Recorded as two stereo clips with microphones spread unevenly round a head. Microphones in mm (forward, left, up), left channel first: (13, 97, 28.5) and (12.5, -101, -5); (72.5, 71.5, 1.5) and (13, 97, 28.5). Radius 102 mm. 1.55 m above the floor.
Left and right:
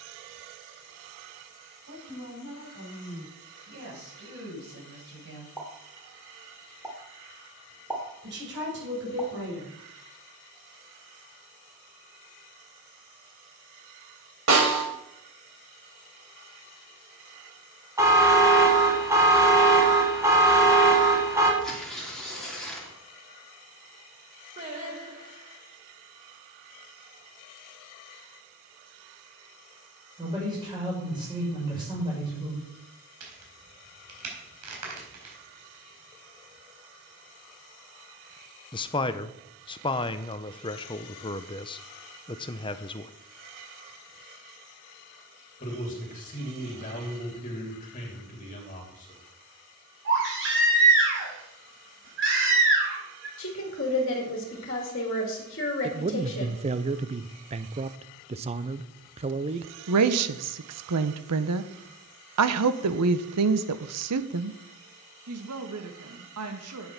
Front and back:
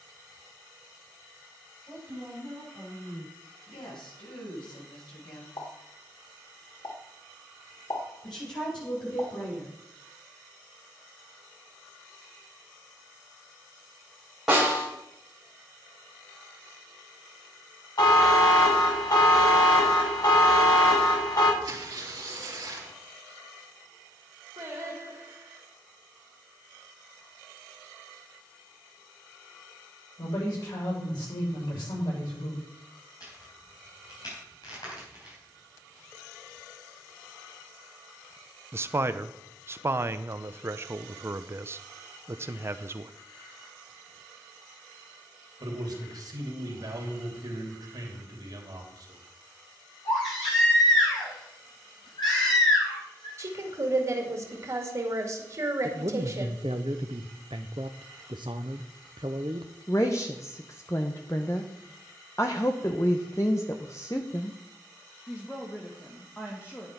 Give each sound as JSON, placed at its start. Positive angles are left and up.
{"t": 1.9, "sound": "a woman speaking", "azimuth_deg": -85, "distance_m": 6.5}
{"t": 3.7, "sound": "a woman speaking", "azimuth_deg": -50, "distance_m": 8.0}
{"t": 5.6, "sound": "a pop", "azimuth_deg": -5, "distance_m": 2.5}
{"t": 8.2, "sound": "a woman speaking", "azimuth_deg": -55, "distance_m": 6.5}
{"t": 14.5, "sound": "a snare drum", "azimuth_deg": -120, "distance_m": 4.5}
{"t": 18.0, "sound": "a buzzer", "azimuth_deg": -10, "distance_m": 4.0}
{"t": 21.6, "sound": "tearing paper", "azimuth_deg": 175, "distance_m": 3.0}
{"t": 24.6, "sound": "singing", "azimuth_deg": -145, "distance_m": 4.0}
{"t": 30.2, "sound": "a woman speaking", "azimuth_deg": -20, "distance_m": 7.5}
{"t": 33.2, "sound": "a crack", "azimuth_deg": -100, "distance_m": 4.0}
{"t": 38.7, "sound": "a man speaking", "azimuth_deg": 145, "distance_m": 0.6}
{"t": 45.6, "sound": "a man speaking", "azimuth_deg": 145, "distance_m": 3.0}
{"t": 50.0, "sound": "a baby crying", "azimuth_deg": -60, "distance_m": 4.5}
{"t": 53.4, "sound": "a woman speaking", "azimuth_deg": 135, "distance_m": 2.5}
{"t": 55.8, "sound": "a man speaking", "azimuth_deg": -150, "distance_m": 0.6}
{"t": 59.9, "sound": "a woman speaking", "azimuth_deg": -105, "distance_m": 0.9}
{"t": 65.3, "sound": "a woman speaking", "azimuth_deg": -105, "distance_m": 2.0}